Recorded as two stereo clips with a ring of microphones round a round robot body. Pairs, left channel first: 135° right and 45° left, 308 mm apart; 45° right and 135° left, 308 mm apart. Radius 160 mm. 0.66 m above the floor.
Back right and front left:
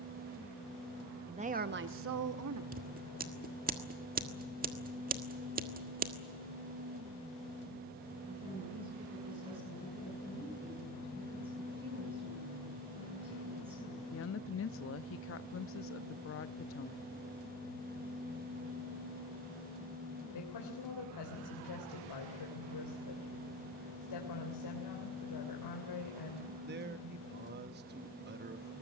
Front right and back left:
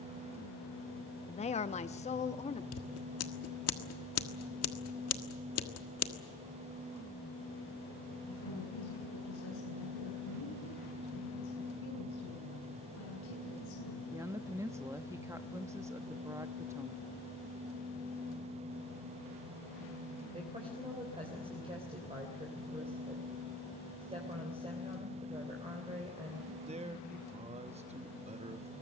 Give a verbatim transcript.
They are my sole ornament. Beyond the peninsula, he caught glimpses of the broad Potomac. The questionable presence is justified for the philosophy. Step on the seminal, the Andre, and there he paused to utter a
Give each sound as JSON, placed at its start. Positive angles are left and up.
{"t": 1.3, "sound": "a woman speaking", "azimuth_deg": -5, "distance_m": 0.7}
{"t": 2.7, "sound": "scissors", "azimuth_deg": -15, "distance_m": 1.5}
{"t": 8.3, "sound": "a woman speaking", "azimuth_deg": -30, "distance_m": 7.0}
{"t": 14.1, "sound": "a woman speaking", "azimuth_deg": -150, "distance_m": 0.6}
{"t": 20.3, "sound": "a woman speaking", "azimuth_deg": -150, "distance_m": 3.5}
{"t": 26.6, "sound": "a man speaking", "azimuth_deg": 75, "distance_m": 0.8}